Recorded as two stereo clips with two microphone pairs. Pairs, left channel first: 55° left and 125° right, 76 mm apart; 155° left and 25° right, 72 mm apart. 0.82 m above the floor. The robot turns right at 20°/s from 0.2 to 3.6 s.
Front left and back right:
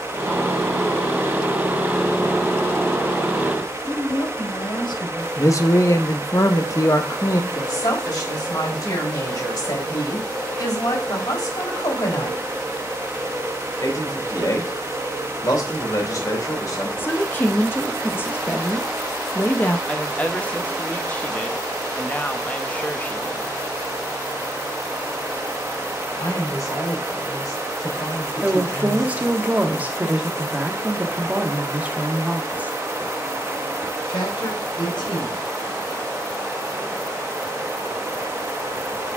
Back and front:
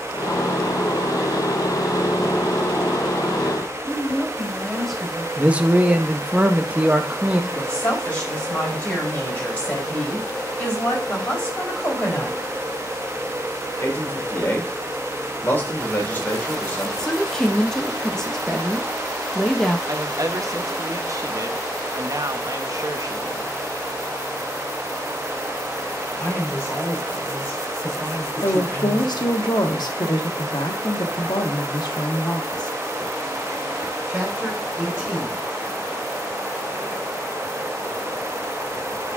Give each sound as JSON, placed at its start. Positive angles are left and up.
{"t": 3.9, "sound": "a woman speaking", "azimuth_deg": 65, "distance_m": 3.5}
{"t": 5.4, "sound": "a man speaking", "azimuth_deg": 40, "distance_m": 0.8}
{"t": 7.5, "sound": "a woman speaking", "azimuth_deg": 85, "distance_m": 4.5}
{"t": 13.8, "sound": "a man speaking", "azimuth_deg": 90, "distance_m": 3.0}
{"t": 17.0, "sound": "a woman speaking", "azimuth_deg": 80, "distance_m": 1.0}
{"t": 19.9, "sound": "a woman speaking", "azimuth_deg": -10, "distance_m": 0.8}
{"t": 26.1, "sound": "a woman speaking", "azimuth_deg": 90, "distance_m": 4.0}
{"t": 28.4, "sound": "a woman speaking", "azimuth_deg": 165, "distance_m": 1.3}
{"t": 34.1, "sound": "a man speaking", "azimuth_deg": 50, "distance_m": 4.0}